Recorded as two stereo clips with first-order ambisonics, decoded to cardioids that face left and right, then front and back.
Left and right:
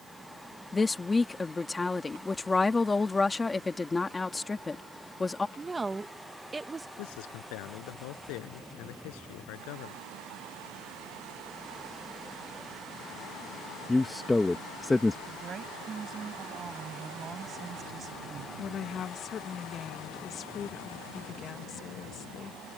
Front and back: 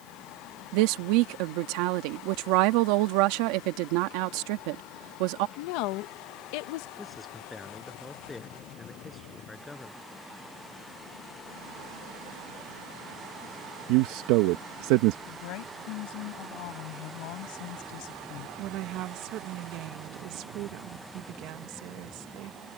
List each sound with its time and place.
0.7 s a woman speaking: 170° left
5.6 s a woman speaking: 10° right
7.0 s a man speaking: 80° left
13.9 s a man speaking: 170° left
15.3 s a woman speaking: 20° right
18.6 s a woman speaking: 150° left